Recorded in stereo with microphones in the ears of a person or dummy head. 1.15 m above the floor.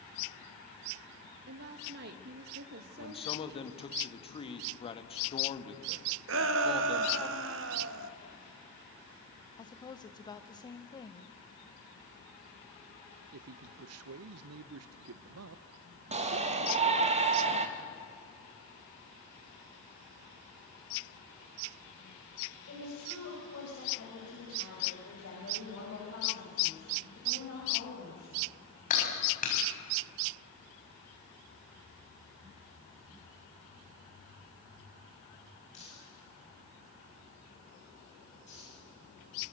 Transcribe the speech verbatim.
When some of them took to the trees, Braddock stormed at them, called them puppies. I suppose it's about the same thing. If he could persuade his neighbors to give them up. It is true, of course, that energy charges are generally normal processes, though not always.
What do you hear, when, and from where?
1.5 s a woman speaking: 55° right (ahead or behind), 1.3 m
3.0 s a man speaking: 30° left (ahead or behind), 1.7 m
6.3 s a shout: 65° right (ahead or behind), 2 m
9.6 s a woman speaking: 20° left (ahead or behind), 1.2 m
13.3 s a man speaking: 75° right (ahead or behind), 0.6 m
16.1 s a shout: 35° right (ahead or behind), 1.8 m
22.7 s a woman speaking: 85° left, 5.5 m
28.9 s a clap: 45° left (ahead or behind), 6 m
35.7 s crumpling: 40° left (ahead or behind), 9.5 m